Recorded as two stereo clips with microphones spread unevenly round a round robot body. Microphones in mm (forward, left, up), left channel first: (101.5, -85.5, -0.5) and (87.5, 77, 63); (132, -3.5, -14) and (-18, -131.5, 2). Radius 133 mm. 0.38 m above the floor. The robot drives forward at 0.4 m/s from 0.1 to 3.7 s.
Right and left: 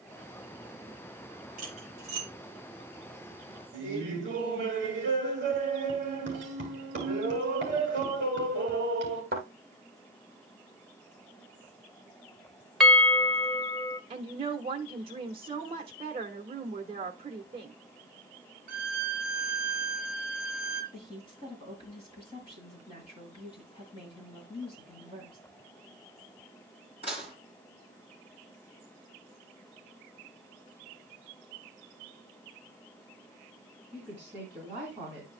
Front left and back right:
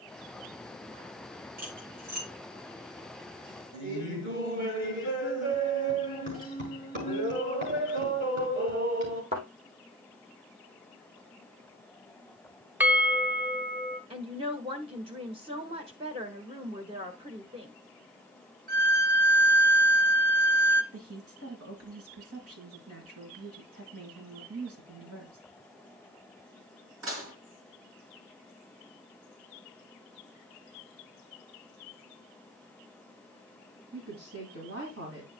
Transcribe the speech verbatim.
And you know, one can dream so much better in a room where there are pretty things. The heats that have opened his perceptions of natural beauty have made him love music and verse. You could stake your life on it.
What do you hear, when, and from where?
1.6 s cutlery clinking: 160° left, 1.8 m
3.7 s laughter: 165° left, 3.5 m
9.3 s a thud: 155° left, 2.5 m
12.8 s a bell: 55° right, 1.1 m
14.1 s a woman speaking: 165° left, 1.2 m
18.7 s a violin: 160° left, 0.9 m
20.9 s a woman speaking: 145° right, 4 m
27.0 s dishes clattering: 140° right, 3.5 m
33.9 s a woman speaking: 175° right, 3.5 m